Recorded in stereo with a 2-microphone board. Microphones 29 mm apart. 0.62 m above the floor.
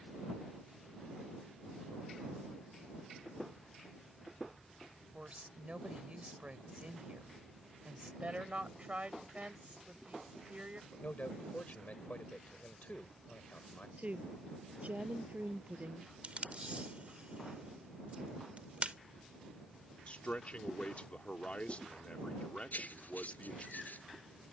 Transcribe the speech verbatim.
Of course, nobody uses brakes in here. And it's better not try to fence with the Superior. No doubt Fortune meant quite a bit to him too, on account of my... Two. German prune pudding. Stretching away to the horizon in every direction was the achievement.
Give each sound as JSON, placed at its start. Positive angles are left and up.
{"t": 5.1, "sound": "a woman speaking", "side_deg": -50}
{"t": 8.2, "sound": "a woman speaking", "side_deg": -50}
{"t": 10.9, "sound": "a man speaking", "side_deg": 65}
{"t": 14.0, "sound": "a woman speaking", "side_deg": -55}
{"t": 16.2, "sound": "tape being pulled", "side_deg": -50}
{"t": 20.1, "sound": "a man speaking", "side_deg": 55}
{"t": 22.7, "sound": "writing", "side_deg": 85}